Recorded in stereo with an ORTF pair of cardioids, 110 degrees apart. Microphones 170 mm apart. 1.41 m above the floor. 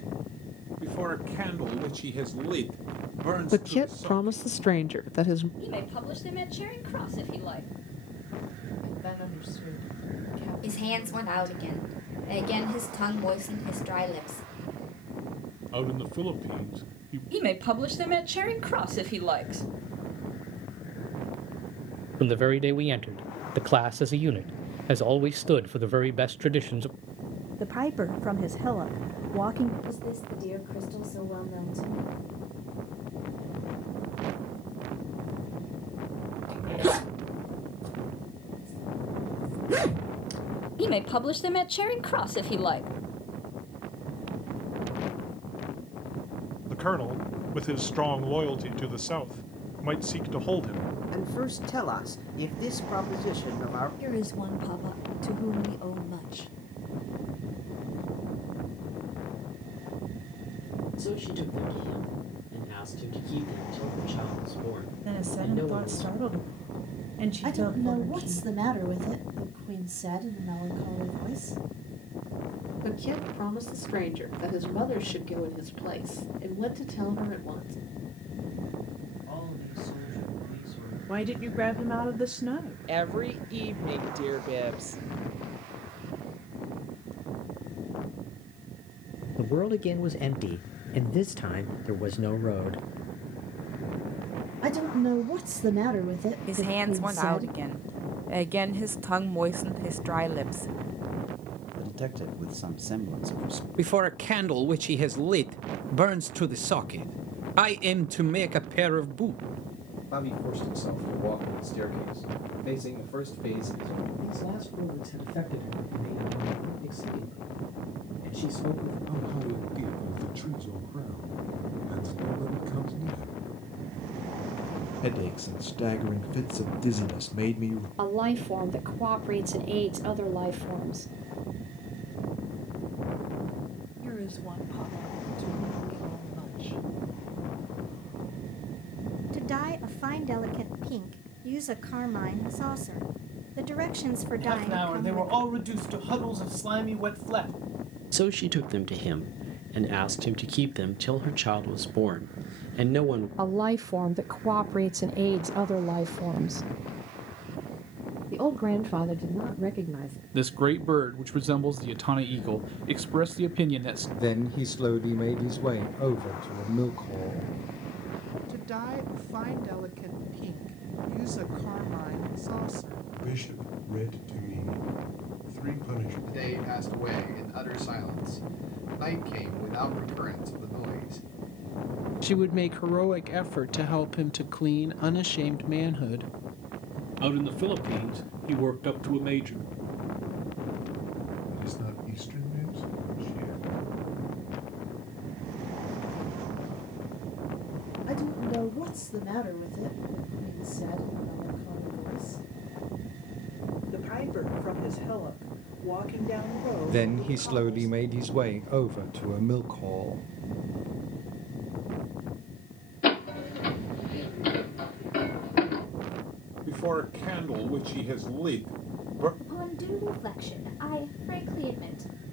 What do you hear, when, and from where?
0.8 s a man speaking: 5° right, 2 m; by 4.4 s 80° right, 1.5 m
3.5 s a woman speaking: 40° left, 0.5 m
5.6 s a woman speaking: 40° left, 2.5 m
8.8 s a woman speaking: 65° left, 4 m
10.6 s a woman speaking: 50° left, 3 m
15.7 s a man speaking: 25° right, 0.8 m
17.3 s a woman speaking: 50° right, 1.7 m
22.2 s a man speaking: 40° right, 0.5 m
27.6 s a woman speaking: 15° right, 0.6 m
29.9 s a woman speaking: 60° left, 3.5 m
36.5 s a zipper: 15° right, 2 m
40.8 s a woman speaking: 30° left, 0.9 m
46.7 s a man speaking: 5° left, 0.9 m
51.1 s a man speaking: 20° left, 1.3 m
54.0 s a woman speaking: 50° left, 1.3 m
61.0 s a man speaking: 65° left, 3.5 m
65.0 s a woman speaking: 35° right, 2.0 m
67.4 s a woman speaking: 35° right, 2 m
72.8 s a woman speaking: 50° left, 3 m
79.3 s a man speaking: 65° left, 4 m
81.1 s a woman speaking: 5° right, 0.8 m
82.9 s a woman speaking: 35° right, 0.6 m
89.4 s a man speaking: 50° left, 0.6 m
94.6 s a woman speaking: 45° right, 1.1 m
96.5 s a woman speaking: 10° right, 0.5 m
101.8 s a man speaking: 35° right, 1.0 m
103.8 s a man speaking: 45° right, 0.6 m
110.1 s a man speaking: 70° left, 3 m
114.2 s a man speaking: 55° left, 3 m
119.1 s a man speaking: 25° right, 2.5 m
125.0 s a man speaking: 35° left, 1.2 m
128.0 s a woman speaking: 40° right, 1.6 m
134.0 s a woman speaking: 10° left, 2 m
139.3 s a woman speaking: 55° right, 1.1 m
144.4 s a man speaking: 25° right, 2.5 m
148.1 s a man speaking: 70° right, 0.8 m
153.4 s a woman speaking: 20° right, 0.5 m
158.3 s a woman speaking: 10° right, 0.8 m
160.3 s a man speaking: 35° right, 0.7 m
164.2 s a man speaking: 25° left, 1.1 m
168.5 s a woman speaking: 70° right, 1.1 m
173.2 s a man speaking: 60° left, 3.5 m
176.2 s a man speaking: 65° left, 4 m
182.2 s a woman speaking: 60° left, 0.6 m
187.2 s a man speaking: 50° right, 1.3 m
191.5 s a man speaking: 55° left, 3.5 m
198.1 s a woman speaking: 50° left, 2.5 m
203.9 s a woman speaking: 65° left, 4 m
206.9 s a man speaking: 45° right, 0.9 m
213.0 s a door slam: 55° left, 2.5 m
216.7 s a man speaking: 25° right, 2 m
219.4 s a woman speaking: 25° left, 2 m